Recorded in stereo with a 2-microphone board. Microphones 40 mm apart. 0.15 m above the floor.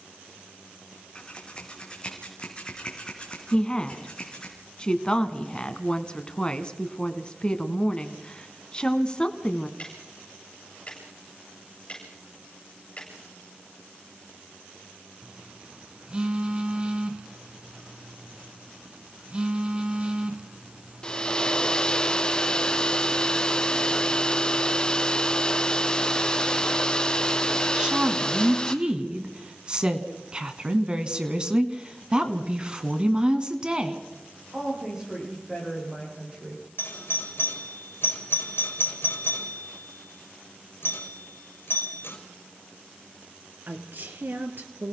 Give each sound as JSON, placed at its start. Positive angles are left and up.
{"t": 1.1, "sound": "scissors", "side_deg": 25, "distance_m": 3.5}
{"t": 3.5, "sound": "a woman speaking", "side_deg": 20, "distance_m": 1.5}
{"t": 9.8, "sound": "ticking", "side_deg": 25, "distance_m": 9.0}
{"t": 15.2, "sound": "a phone buzzing", "side_deg": -30, "distance_m": 1.7}
{"t": 21.0, "sound": "a hair dryer", "side_deg": 20, "distance_m": 0.9}
{"t": 27.8, "sound": "a woman speaking", "side_deg": -25, "distance_m": 1.6}
{"t": 34.5, "sound": "a woman speaking", "side_deg": -20, "distance_m": 9.0}
{"t": 36.8, "sound": "a doorbell", "side_deg": 70, "distance_m": 5.0}
{"t": 43.7, "sound": "a woman speaking", "side_deg": -50, "distance_m": 2.5}